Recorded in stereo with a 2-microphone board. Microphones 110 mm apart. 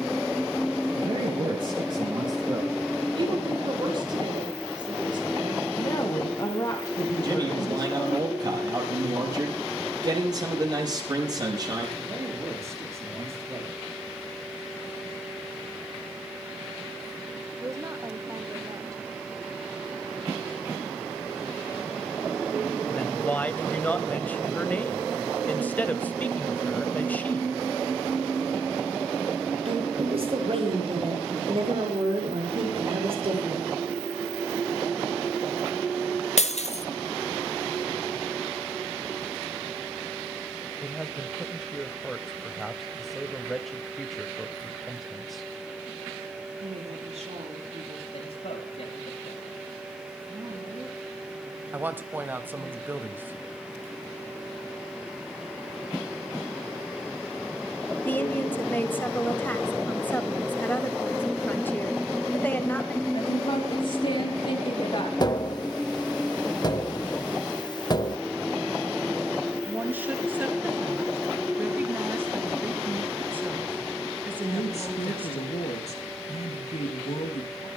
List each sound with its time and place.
0.9 s a man speaking: 50° right (ahead or behind), 4 m; by 2.7 s 40° right (ahead or behind), 6 m
3.1 s a woman speaking: 45° right (ahead or behind), 6 m
5.8 s a woman speaking: 35° left (ahead or behind), 2 m
7.2 s a man speaking: 40° right (ahead or behind), 6 m
12.0 s a man speaking: 25° right (ahead or behind), 6.5 m
17.6 s a woman speaking: 30° right (ahead or behind), 1.1 m
22.9 s a woman speaking: 15° left (ahead or behind), 1.2 m
29.6 s a woman speaking: 60° right (ahead or behind), 8 m
36.4 s breaking glass: 80° left, 1.0 m
40.8 s a man speaking: centre (ahead or behind), 1.1 m
46.6 s a woman speaking: 80° right, 6.5 m
48.1 s a man speaking: 70° left (ahead or behind), 5.5 m
50.3 s a woman speaking: 35° right (ahead or behind), 4.5 m
51.7 s a man speaking: 20° right (ahead or behind), 1.3 m
58.0 s a woman speaking: 15° left (ahead or behind), 1.3 m
63.1 s a woman speaking: 50° left (ahead or behind), 5 m
65.2 s tapping: 40° left (ahead or behind), 0.8 m
69.7 s a woman speaking: 15° right (ahead or behind), 4 m
74.5 s a woman speaking: 75° left (ahead or behind), 4.5 m